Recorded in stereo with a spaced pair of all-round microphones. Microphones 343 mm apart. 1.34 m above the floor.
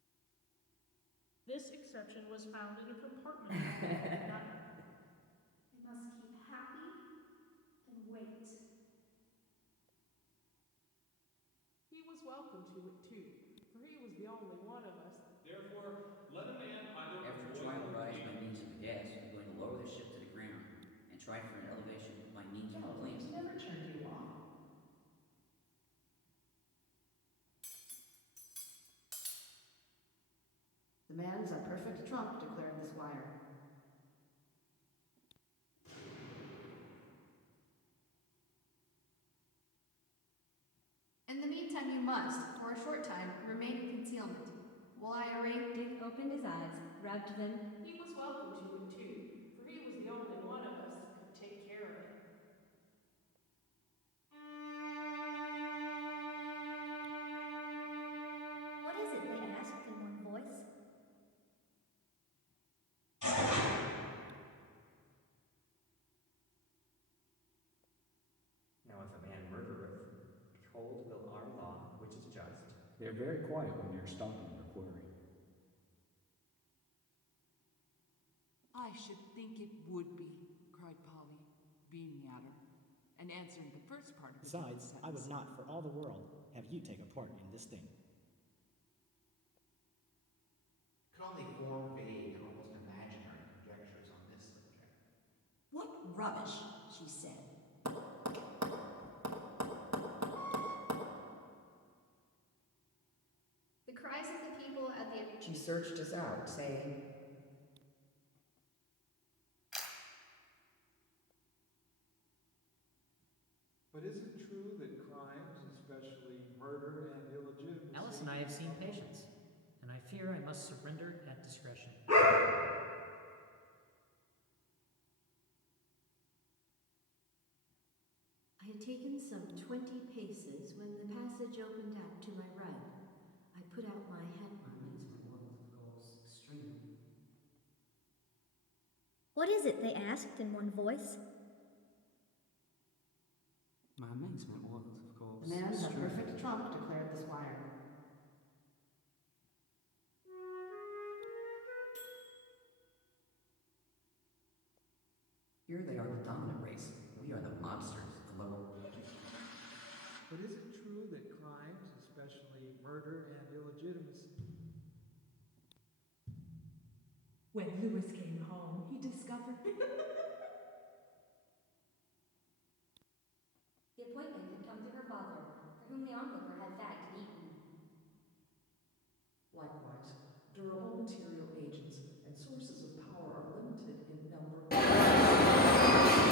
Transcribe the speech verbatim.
This exception was found in a compartment. They must keep happy and wait. He was welcome to it too, for he was the only one of us. Therefore, let a man either... After trying to rise by means of the gas, I'm going to lower the ship to the ground and try for an elevation by means of a plane. It's never turned you on. The man's a perfect trump, declared the squire. In the meantime, you must, for a short time, remain in concealment, while I arrange... Dick opened his eyes, rubbed them. He was welcome to it too, for he was the only one of us that could take care of it. What is it? They asked in one voice. Now if a man murdereth, behold will our law, which is just. They are very quiet when they are stopping their quarry. I should think it would be, cried Polly, beaming at her, and answering the first part of the sentence. Besides, I would not for all the world have you take a part in this thing. Could only form vague and almost imaginary conjectures on this subject. What rubbish, she said. The cries of the people at the... She searched us out, saying... But is it true that crimes, especially murder and illegitimacy... Alice and I have seen patients, and I fear I must surrender at discretion. I had taken some twenty paces when the passage opened out to my right. I put out my hand. What is it? They asked in one voice. My amazement was, of course, the man's a perfect trump, declared the squire. Here they are the dominant race. We are the monsters, the lower. But is it true that crimes, especially murder and illegitimacy... When Lewis came home, he discovered... The appointment had come to her father, for whom the onlooker had fagged and eaten. Likewise, durable material agents and sources of power are limited in number.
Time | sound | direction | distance
1.5 | a woman speaking | 15° left (ahead or behind) | 0.9 m
3.5 | laughter | 35° right (ahead or behind) | 1.1 m
5.7 | a woman speaking | 20° left (ahead or behind) | 4 m
11.9 | a woman speaking | 10° left (ahead or behind) | 1.2 m
15.4 | a man speaking | 20° left (ahead or behind) | 3.5 m
17.2 | a man speaking | 30° left (ahead or behind) | 2.5 m
22.7 | a woman speaking | 10° left (ahead or behind) | 6 m
27.6 | cutlery clinking | centre (ahead or behind) | 2.5 m
31.1 | a man speaking | 55° left (ahead or behind) | 2 m
35.8 | an explosion | 75° left (ahead or behind) | 5 m
41.3 | a woman speaking | 85° left | 1.9 m
45.7 | a woman speaking | 50° left (ahead or behind) | 1.6 m
47.8 | a woman speaking | 80° left | 5.5 m
54.3 | a violin | 60° left (ahead or behind) | 4 m
58.8 | a woman speaking | 80° right | 1.8 m
63.2 | tearing paper | 60° left (ahead or behind) | 4 m
68.8 | a man speaking | 5° left (ahead or behind) | 2.5 m
73.0 | a man speaking | 10° right (ahead or behind) | 1.3 m
78.7 | a woman speaking | 60° left (ahead or behind) | 0.7 m
84.4 | a man speaking | 20° right (ahead or behind) | 0.7 m
91.1 | a man speaking | 80° left | 3.5 m
95.7 | a woman speaking | 60° left (ahead or behind) | 1.7 m
97.8 | tapping | 50° right (ahead or behind) | 1.2 m
100.4 | a squeak | 5° left (ahead or behind) | 2 m
103.9 | a woman speaking | 40° left (ahead or behind) | 2 m
105.4 | a woman speaking | 20° left (ahead or behind) | 1.7 m
109.7 | a camera shutter | centre (ahead or behind) | 1.8 m
113.9 | a man speaking | 5° left (ahead or behind) | 2.5 m
117.9 | a man speaking | 50° right (ahead or behind) | 1.0 m
122.1 | a dog barking | 50° left (ahead or behind) | 3.5 m
128.6 | a woman speaking | 45° right (ahead or behind) | 1.5 m
134.6 | a man speaking | 60° left (ahead or behind) | 4 m
139.4 | a woman speaking | 35° left (ahead or behind) | 0.5 m
144.0 | a man speaking | 60° left (ahead or behind) | 0.9 m
145.4 | a man speaking | 70° left (ahead or behind) | 2 m
150.2 | a flute | 30° left (ahead or behind) | 3 m
151.9 | a microwave | 20° right (ahead or behind) | 1.9 m
155.7 | a man speaking | 55° left (ahead or behind) | 2.5 m
158.7 | a toilet flushing | 40° left (ahead or behind) | 1.2 m
160.3 | a man speaking | 40° right (ahead or behind) | 1.2 m
164.4 | a thud | centre (ahead or behind) | 4.5 m
167.5 | a woman speaking | 25° right (ahead or behind) | 1.6 m
169.6 | a giggle | 60° left (ahead or behind) | 1.9 m
174.0 | a woman speaking | 15° left (ahead or behind) | 4 m
179.5 | a woman speaking | 35° left (ahead or behind) | 3.5 m
184.7 | an alarm | 25° left (ahead or behind) | 1.2 m